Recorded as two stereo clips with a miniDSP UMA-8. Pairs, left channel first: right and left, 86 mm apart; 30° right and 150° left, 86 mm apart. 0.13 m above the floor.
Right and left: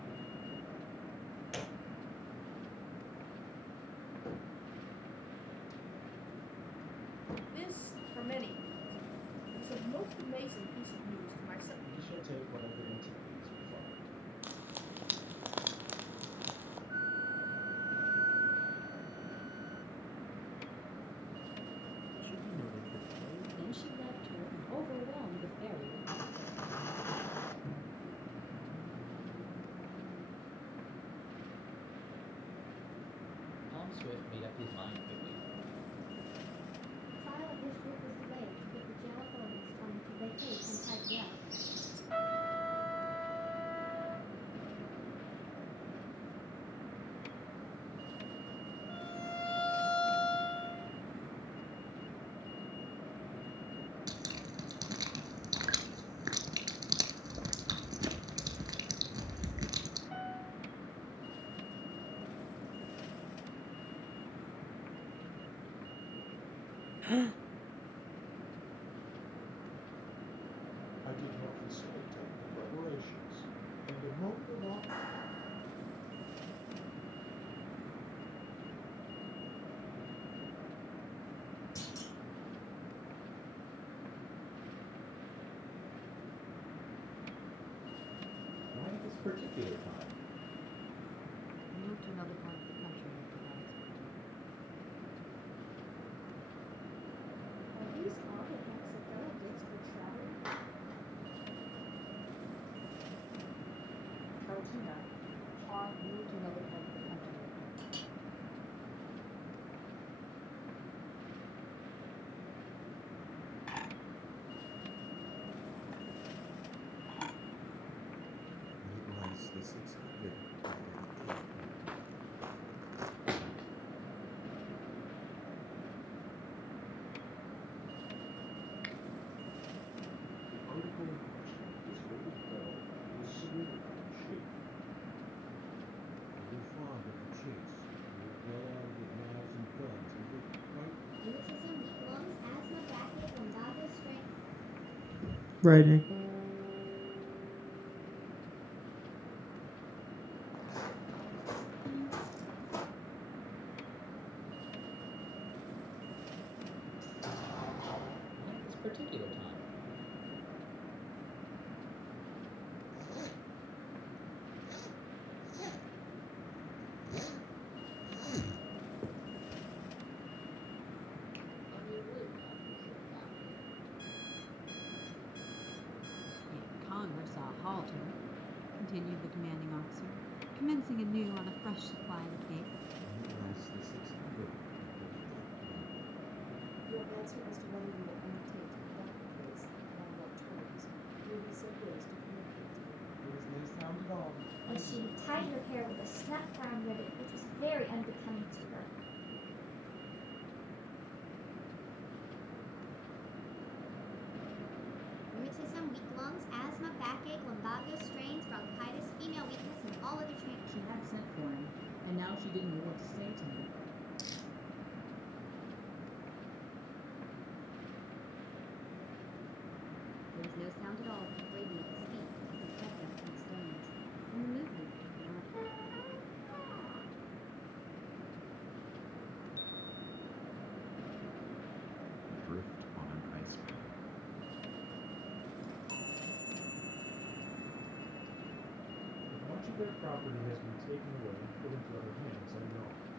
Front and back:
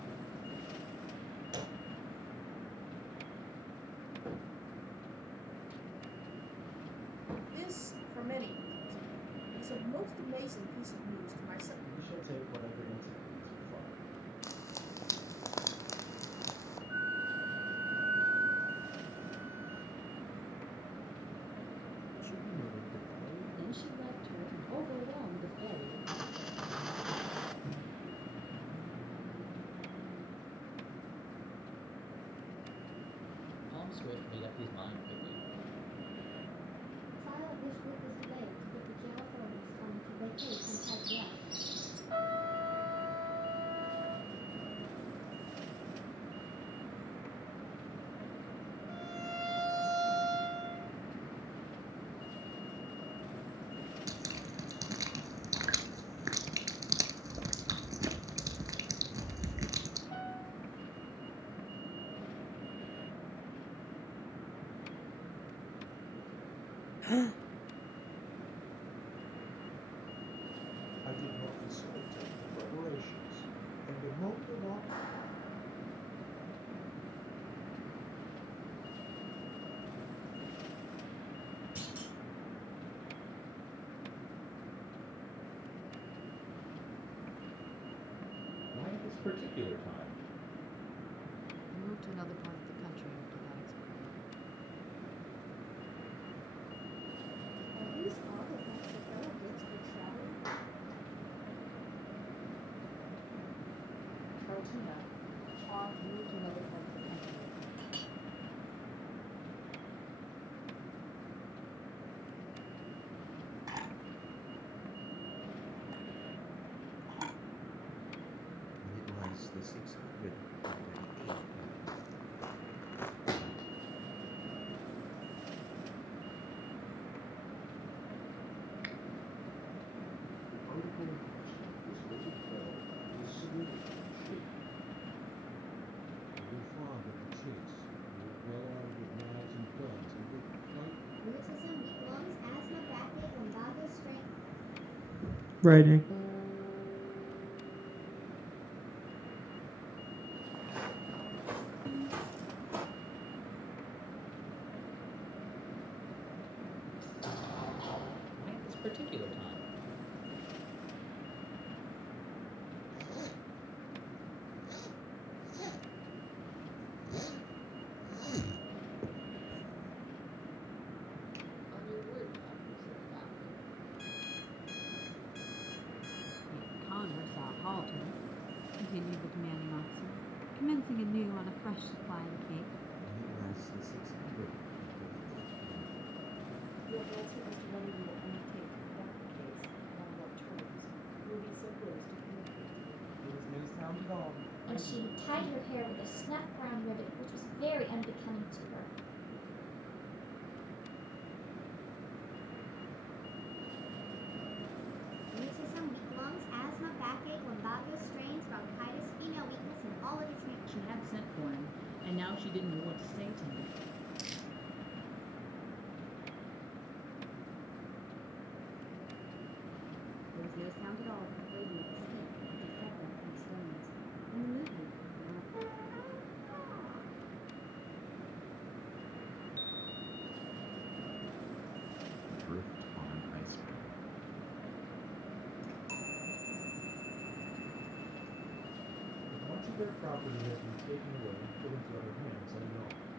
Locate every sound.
1.5 s a gunshot: straight behind, 1.2 m
4.2 s a cupboard door: 135° right, 6 m
7.5 s a woman speaking: 160° right, 2.5 m
11.8 s a man speaking: 90° left, 4.5 m
14.4 s frying: 25° left, 1.0 m
16.9 s a flute: 95° left, 1.3 m
22.1 s a man speaking: 45° right, 1.2 m
23.6 s a woman speaking: 170° left, 5 m
26.1 s sawing: 130° right, 1.3 m
27.6 s a microwave: 135° right, 2.5 m
33.7 s a man speaking: 15° right, 3.5 m
37.1 s a woman speaking: 155° left, 4.5 m
40.4 s a bird: 145° left, 5.5 m
42.1 s a trumpet: 175° left, 3 m
48.9 s a violin: 170° right, 6 m
54.1 s dripping: 115° left, 1.4 m
60.1 s a piano: 5° left, 6 m
67.0 s a gasp: 25° left, 0.8 m
71.0 s a man speaking: 70° right, 4.5 m
74.9 s a clap: 30° right, 7.5 m
81.8 s a clunk: 135° right, 6.5 m
88.7 s a man speaking: 45° left, 3 m
91.7 s a woman speaking: 130° right, 1.2 m
97.7 s a woman speaking: 120° left, 2.5 m
100.5 s a clap: 10° left, 4 m
104.4 s a woman speaking: 25° right, 7 m
106.0 s a woman speaking: 10° right, 6 m
107.8 s a clink: 80° left, 4.5 m
113.7 s a camera shutter: 165° right, 6 m
118.8 s a man speaking: 45° left, 2.5 m
120.6 s footsteps: 60° right, 0.7 m; by 123.2 s 35° left, 1.9 m
123.3 s a gunshot: 20° left, 4 m
128.8 s a finger snap: 150° right, 1.3 m
130.5 s a man speaking: 20° right, 6 m
136.4 s a man speaking: 135° left, 1.9 m
141.2 s a woman speaking: 110° left, 2.5 m
143.2 s writing: 110° left, 1.1 m
146.1 s a guitar: 25° left, 2.5 m
150.5 s footsteps: 135° right, 7 m; by 152.8 s 145° right, 6 m
151.8 s a ringtone: 160° right, 2 m
157.0 s an explosion: 40° right, 5.5 m
158.4 s a man speaking: 70° left, 3.5 m
162.9 s a zipper: 55° right, 1.9 m
169.0 s a finger snap: 135° left, 1.3 m
171.7 s a woman speaking: 120° right, 5 m
174.0 s an alarm clock: 115° right, 6.5 m
176.5 s a woman speaking: 5° left, 1.0 m
183.0 s a man speaking: 110° left, 2.5 m
186.9 s a woman speaking: 40° left, 4 m
193.2 s a woman speaking: 135° right, 7 m
194.7 s a woman speaking: 30° right, 7 m
205.3 s a woman speaking: 170° right, 1.8 m
210.7 s a woman speaking: 70° left, 1.8 m
214.2 s crumpling: 125° right, 2 m
220.3 s a woman speaking: 175° right, 1.4 m
225.5 s a squeak: 160° right, 0.8 m
229.6 s a chime: 35° left, 0.7 m
232.3 s a man speaking: 120° left, 1.7 m
235.6 s a chime: 95° left, 2.5 m
239.3 s a man speaking: 120° left, 3.5 m